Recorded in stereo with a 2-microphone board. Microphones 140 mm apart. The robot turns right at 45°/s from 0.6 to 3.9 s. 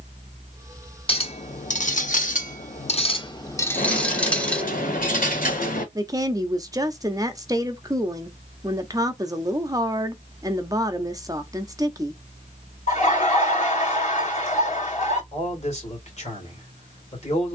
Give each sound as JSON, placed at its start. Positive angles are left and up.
{"t": 1.1, "sound": "a clink", "azimuth_deg": 45, "distance_m": 0.7}
{"t": 3.8, "sound": "a dropped coin", "side_deg": 80, "distance_m": 1.4}
{"t": 6.0, "sound": "a woman speaking", "side_deg": -25, "distance_m": 0.7}
{"t": 12.9, "sound": "laughter", "side_deg": 65, "distance_m": 2.5}
{"t": 15.3, "sound": "a man speaking", "side_deg": 55, "distance_m": 2.5}